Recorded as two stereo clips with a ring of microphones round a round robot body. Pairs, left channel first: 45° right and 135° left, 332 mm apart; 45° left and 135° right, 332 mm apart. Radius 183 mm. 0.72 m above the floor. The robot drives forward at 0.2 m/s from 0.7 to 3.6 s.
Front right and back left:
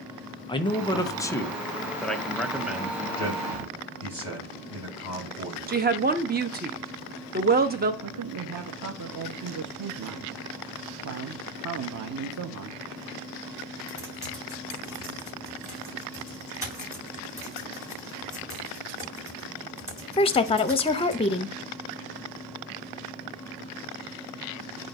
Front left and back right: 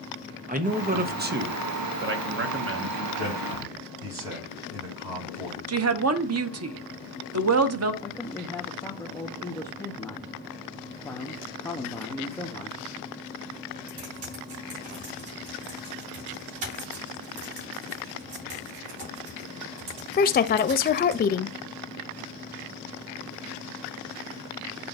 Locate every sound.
0.5 s a man speaking: 105° right, 1.0 m; by 3.1 s 145° right, 1.2 m
3.2 s a man speaking: 150° right, 4.5 m
5.7 s a woman speaking: 170° right, 0.9 m
8.0 s a man speaking: 125° left, 0.9 m
13.9 s typing on a keyboard: 145° right, 6 m
20.2 s a woman speaking: 15° left, 0.6 m